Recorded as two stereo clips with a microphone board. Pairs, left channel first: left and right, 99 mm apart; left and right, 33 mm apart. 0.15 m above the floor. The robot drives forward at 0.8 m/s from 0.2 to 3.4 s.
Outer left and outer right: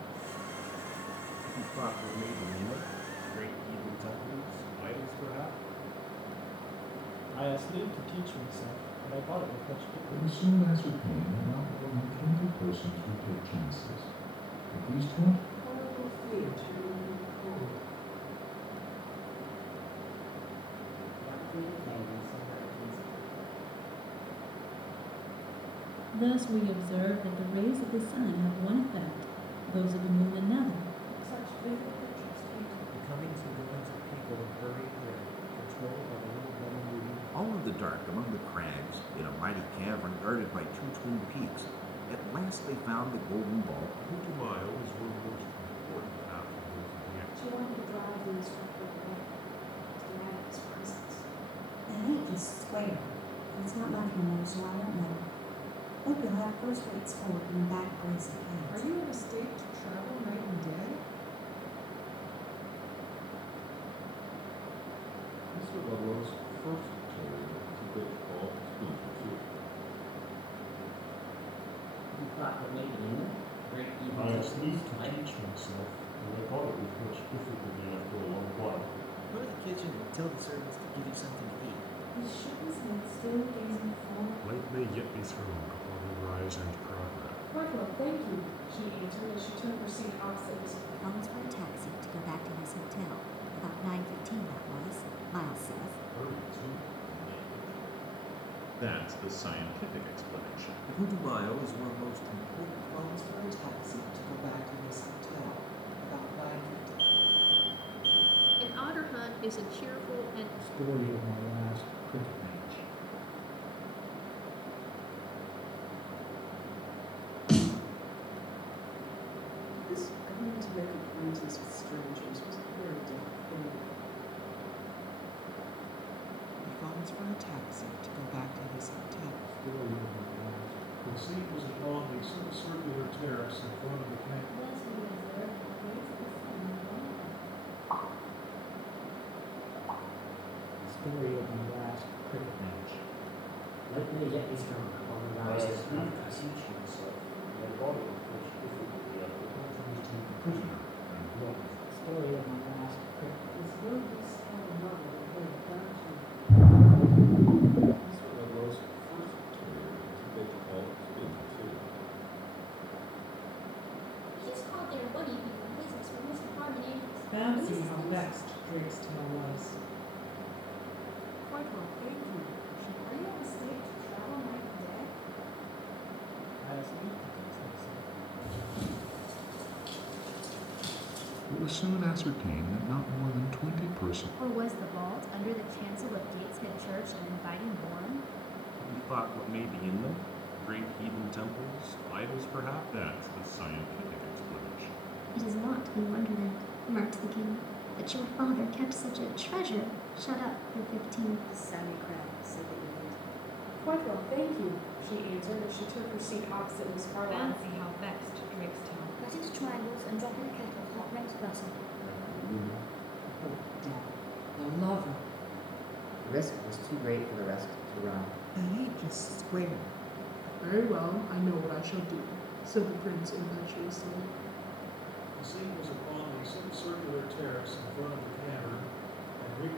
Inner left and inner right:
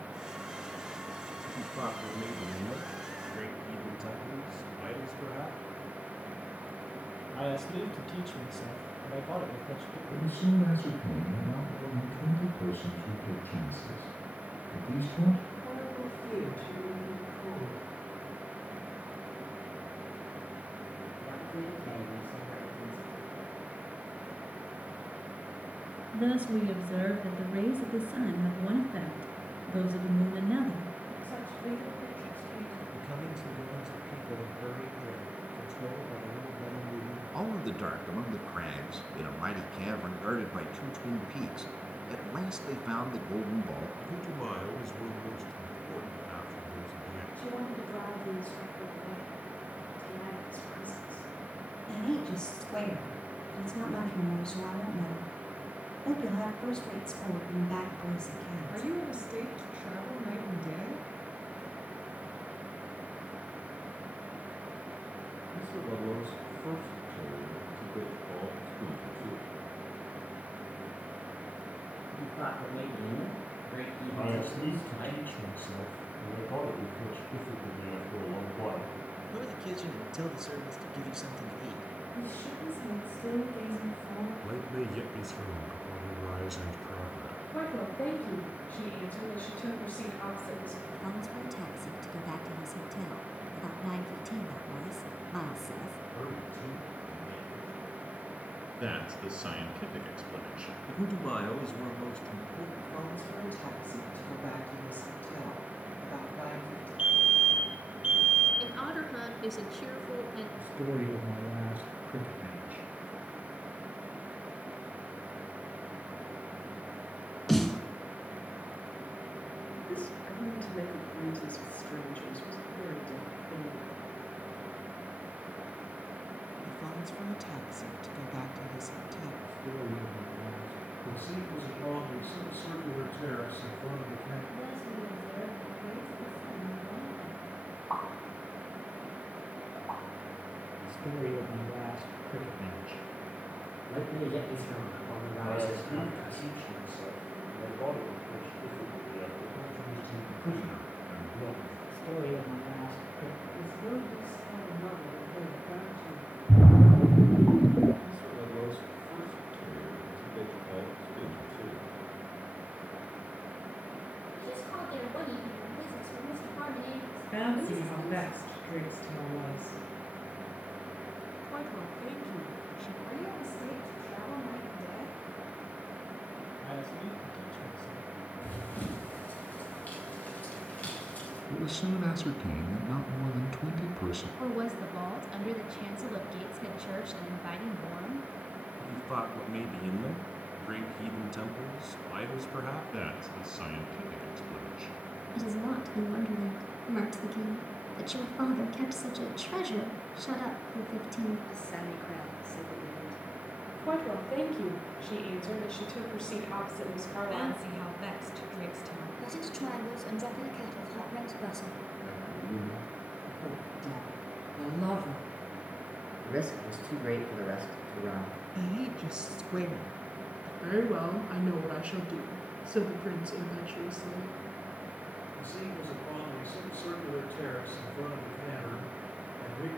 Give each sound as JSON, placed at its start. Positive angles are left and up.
{"t": 1.5, "sound": "a man speaking", "side_deg": -35, "distance_m": 1.2}
{"t": 7.3, "sound": "a man speaking", "side_deg": 10, "distance_m": 3.5}
{"t": 10.1, "sound": "a man speaking", "side_deg": 75, "distance_m": 5.0}
{"t": 15.5, "sound": "a woman speaking", "side_deg": 55, "distance_m": 8.0}
{"t": 21.2, "sound": "a man speaking", "side_deg": 65, "distance_m": 6.5}
{"t": 26.1, "sound": "a woman speaking", "side_deg": -55, "distance_m": 1.7}
{"t": 31.2, "sound": "a woman speaking", "side_deg": 60, "distance_m": 7.5}
{"t": 32.9, "sound": "a man speaking", "side_deg": -20, "distance_m": 2.5}
{"t": 37.3, "sound": "a man speaking", "side_deg": -25, "distance_m": 1.1}
{"t": 44.0, "sound": "a man speaking", "side_deg": 15, "distance_m": 1.5}
{"t": 47.4, "sound": "a woman speaking", "side_deg": 50, "distance_m": 7.0}
{"t": 51.9, "sound": "a woman speaking", "side_deg": 25, "distance_m": 4.0}
{"t": 58.7, "sound": "a woman speaking", "side_deg": -40, "distance_m": 2.5}
{"t": 65.5, "sound": "a man speaking", "side_deg": -60, "distance_m": 2.0}
{"t": 72.1, "sound": "a man speaking", "side_deg": 75, "distance_m": 5.5}
{"t": 74.1, "sound": "a man speaking", "side_deg": 70, "distance_m": 3.5}
{"t": 79.3, "sound": "a man speaking", "side_deg": -20, "distance_m": 1.7}
{"t": 82.1, "sound": "a woman speaking", "side_deg": 70, "distance_m": 5.0}
{"t": 84.4, "sound": "a man speaking", "side_deg": -5, "distance_m": 1.4}
{"t": 87.5, "sound": "a woman speaking", "side_deg": 55, "distance_m": 3.0}
{"t": 90.9, "sound": "a woman speaking", "side_deg": 0, "distance_m": 1.0}
{"t": 96.1, "sound": "a man speaking", "side_deg": 75, "distance_m": 6.0}
{"t": 98.8, "sound": "a man speaking", "side_deg": -35, "distance_m": 2.0}
{"t": 100.9, "sound": "a man speaking", "side_deg": 30, "distance_m": 1.7}
{"t": 102.8, "sound": "a woman speaking", "side_deg": 60, "distance_m": 6.0}
{"t": 107.0, "sound": "a fire alarm", "side_deg": -25, "distance_m": 4.0}
{"t": 108.6, "sound": "a woman speaking", "side_deg": 5, "distance_m": 1.5}
{"t": 110.6, "sound": "a man speaking", "side_deg": -55, "distance_m": 1.9}
{"t": 117.5, "sound": "a snare drum", "side_deg": 5, "distance_m": 1.3}
{"t": 119.8, "sound": "a woman speaking", "side_deg": 45, "distance_m": 2.0}
{"t": 126.7, "sound": "a woman speaking", "side_deg": -5, "distance_m": 1.0}
{"t": 129.4, "sound": "a man speaking", "side_deg": -50, "distance_m": 1.9}
{"t": 131.1, "sound": "a man speaking", "side_deg": 75, "distance_m": 4.5}
{"t": 134.5, "sound": "a woman speaking", "side_deg": 55, "distance_m": 5.0}
{"t": 137.9, "sound": "a pop", "side_deg": 30, "distance_m": 4.0}
{"t": 140.8, "sound": "a man speaking", "side_deg": -35, "distance_m": 3.0}
{"t": 143.9, "sound": "a man speaking", "side_deg": 60, "distance_m": 7.0}
{"t": 145.4, "sound": "a man speaking", "side_deg": 60, "distance_m": 7.5}
{"t": 149.6, "sound": "a man speaking", "side_deg": 75, "distance_m": 7.0}
{"t": 151.9, "sound": "a man speaking", "side_deg": 50, "distance_m": 3.5}
{"t": 153.4, "sound": "a woman speaking", "side_deg": 55, "distance_m": 5.5}
{"t": 156.5, "sound": "a splash", "side_deg": 20, "distance_m": 0.5}
{"t": 158.0, "sound": "a man speaking", "side_deg": -50, "distance_m": 2.5}
{"t": 164.4, "sound": "a woman speaking", "side_deg": 60, "distance_m": 6.0}
{"t": 167.3, "sound": "a woman speaking", "side_deg": 60, "distance_m": 3.5}
{"t": 171.4, "sound": "a woman speaking", "side_deg": 25, "distance_m": 1.1}
{"t": 173.0, "sound": "a woman speaking", "side_deg": 60, "distance_m": 5.0}
{"t": 176.6, "sound": "a man speaking", "side_deg": 35, "distance_m": 1.7}
{"t": 178.4, "sound": "running footsteps", "side_deg": 65, "distance_m": 3.5}
{"t": 181.5, "sound": "a man speaking", "side_deg": 0, "distance_m": 1.1}
{"t": 184.4, "sound": "a woman speaking", "side_deg": -30, "distance_m": 1.3}
{"t": 188.8, "sound": "a man speaking", "side_deg": -10, "distance_m": 1.2}
{"t": 192.9, "sound": "a man speaking", "side_deg": -25, "distance_m": 1.2}
{"t": 195.3, "sound": "a woman speaking", "side_deg": -5, "distance_m": 1.7}
{"t": 201.5, "sound": "a woman speaking", "side_deg": 30, "distance_m": 2.5}
{"t": 203.8, "sound": "a woman speaking", "side_deg": 25, "distance_m": 3.5}
{"t": 207.3, "sound": "a woman speaking", "side_deg": -15, "distance_m": 1.7}
{"t": 209.2, "sound": "a woman speaking", "side_deg": 15, "distance_m": 2.0}
{"t": 212.0, "sound": "a man speaking", "side_deg": 55, "distance_m": 6.5}
{"t": 213.4, "sound": "a woman speaking", "side_deg": 0, "distance_m": 3.0}
{"t": 216.2, "sound": "a man speaking", "side_deg": -45, "distance_m": 2.5}
{"t": 218.6, "sound": "a woman speaking", "side_deg": -30, "distance_m": 1.5}
{"t": 220.6, "sound": "a woman speaking", "side_deg": -40, "distance_m": 1.8}
{"t": 225.4, "sound": "a man speaking", "side_deg": 70, "distance_m": 4.5}